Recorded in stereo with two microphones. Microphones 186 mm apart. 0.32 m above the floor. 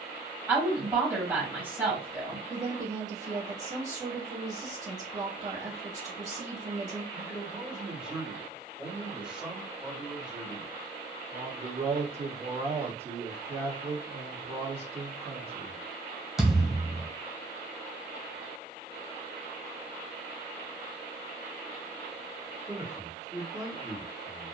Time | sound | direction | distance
0.5 | a woman speaking | 10° right (ahead or behind) | 1.8 m
2.5 | a woman speaking | 40° right (ahead or behind) | 1.6 m
7.1 | a man speaking | 5° right (ahead or behind) | 1.5 m
11.3 | a man speaking | 30° right (ahead or behind) | 1.7 m
16.4 | a thud | 5° right (ahead or behind) | 1.4 m
22.7 | a man speaking | 35° right (ahead or behind) | 1.7 m